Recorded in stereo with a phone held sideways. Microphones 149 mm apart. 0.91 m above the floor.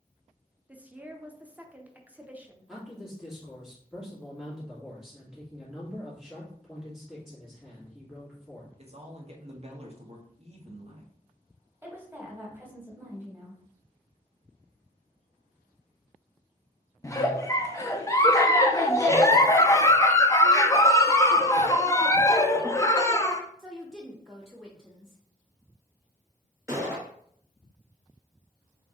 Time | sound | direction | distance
0.7 | a woman speaking | 10° right (ahead or behind) | 0.6 m
2.7 | a man speaking | 5° right (ahead or behind) | 2.5 m
8.8 | a man speaking | 45° right (ahead or behind) | 1.1 m
11.8 | a woman speaking | 15° right (ahead or behind) | 1.3 m
17.0 | a giggle | 20° left (ahead or behind) | 0.5 m
23.6 | a woman speaking | 5° left (ahead or behind) | 0.6 m
26.7 | a gunshot | 20° right (ahead or behind) | 2 m